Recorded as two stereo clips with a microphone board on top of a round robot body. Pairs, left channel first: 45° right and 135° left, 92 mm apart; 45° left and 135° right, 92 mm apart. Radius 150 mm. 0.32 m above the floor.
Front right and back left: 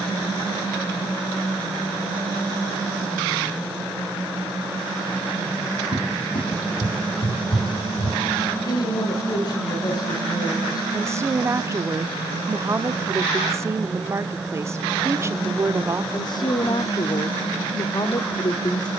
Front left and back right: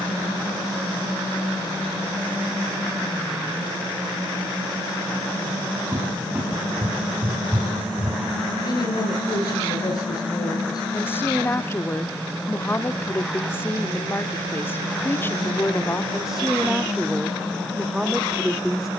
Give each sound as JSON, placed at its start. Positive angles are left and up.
{"t": 5.9, "sound": "a cupboard door", "azimuth_deg": -60, "distance_m": 5.5}
{"t": 8.7, "sound": "a man speaking", "azimuth_deg": 0, "distance_m": 7.0}
{"t": 10.9, "sound": "a woman speaking", "azimuth_deg": 95, "distance_m": 1.3}
{"t": 16.1, "sound": "a woman speaking", "azimuth_deg": -50, "distance_m": 1.2}